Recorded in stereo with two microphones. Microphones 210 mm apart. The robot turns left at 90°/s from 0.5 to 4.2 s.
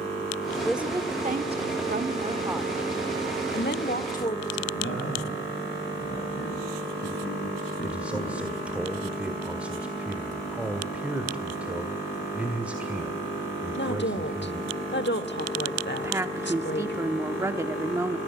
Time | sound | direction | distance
0.6 | a woman speaking | 10° left | 1.2 m
4.7 | a man speaking | 65° left (ahead or behind) | 4 m
7.8 | a man speaking | 5° right (ahead or behind) | 1.6 m
13.8 | a woman speaking | 55° left (ahead or behind) | 1.1 m
16.0 | a woman speaking | 15° right (ahead or behind) | 0.8 m